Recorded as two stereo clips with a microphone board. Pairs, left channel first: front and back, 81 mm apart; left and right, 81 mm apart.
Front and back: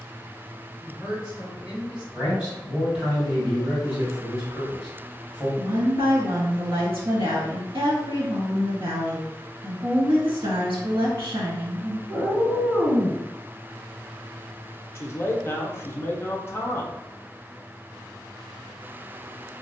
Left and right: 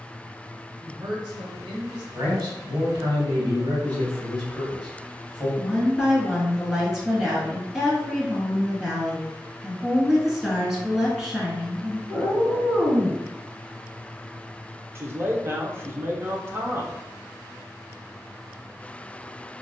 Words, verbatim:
Perhaps more time may be requisite for this purpose. For One by one the lights went out in every home in the valley, and only the stars were left shining. And woo! She's late now. She's making up time.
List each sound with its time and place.
0.8 s a woman speaking: 100° right, 1.8 m
2.1 s a man speaking: 100° right, 1.8 m
5.6 s a woman speaking: 175° right, 1.3 m
12.1 s a cat meowing: 105° right, 1.7 m
14.9 s a man speaking: 45° right, 0.6 m